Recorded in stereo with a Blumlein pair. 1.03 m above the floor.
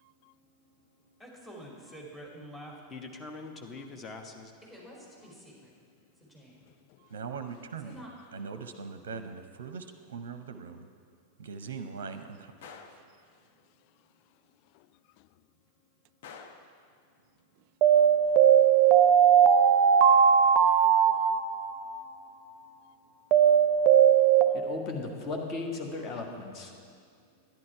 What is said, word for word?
Excellent, said Brett and laughed. He determined to leave his asses. If it was to be secret, said Jane. Now on returning, I noticed on the bed in the furthest corner of the room, Gesine lying unconscious. It opened the floodgates of their eloquence.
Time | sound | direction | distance
1.2 | a man speaking | 10° left | 2.5 m
2.9 | a man speaking | 20° left | 1.2 m
4.6 | a woman speaking | 20° left | 4.5 m
7.1 | a man speaking | 60° right | 0.6 m
12.6 | a gunshot | 55° left | 0.9 m
17.8 | an alarm | 35° right | 0.6 m
24.5 | a man speaking | 35° left | 1.8 m